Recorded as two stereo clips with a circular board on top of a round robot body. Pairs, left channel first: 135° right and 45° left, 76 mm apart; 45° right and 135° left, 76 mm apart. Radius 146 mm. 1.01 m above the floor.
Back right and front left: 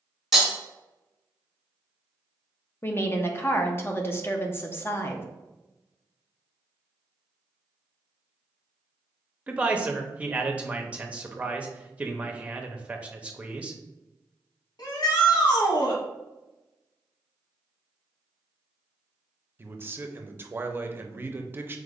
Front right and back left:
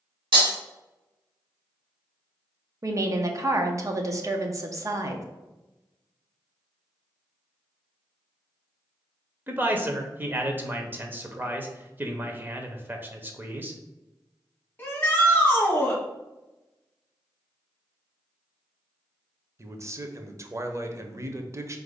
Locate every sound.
0.3 s breaking glass: 135° left, 1.1 m
2.8 s a woman speaking: 170° left, 0.8 m
9.5 s a man speaking: 100° left, 0.8 m
14.8 s a shout: 110° right, 1.5 m
19.6 s a man speaking: 100° left, 0.7 m